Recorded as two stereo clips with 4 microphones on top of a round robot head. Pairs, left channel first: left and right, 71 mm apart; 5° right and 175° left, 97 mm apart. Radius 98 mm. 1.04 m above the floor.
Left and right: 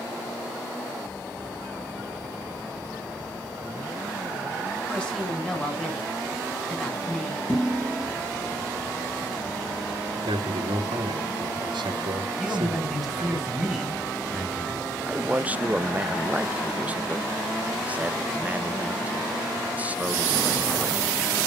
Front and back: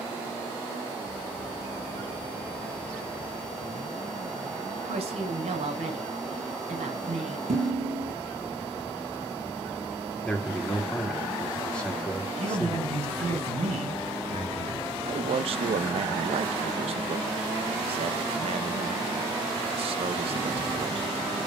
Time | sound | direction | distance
4.9 | a woman speaking | 170° left | 6 m
7.5 | dishes clattering | 160° left | 8 m
10.2 | a man speaking | 85° right | 2 m
12.4 | a man speaking | straight behind | 6.5 m
15.1 | a man speaking | 160° right | 0.7 m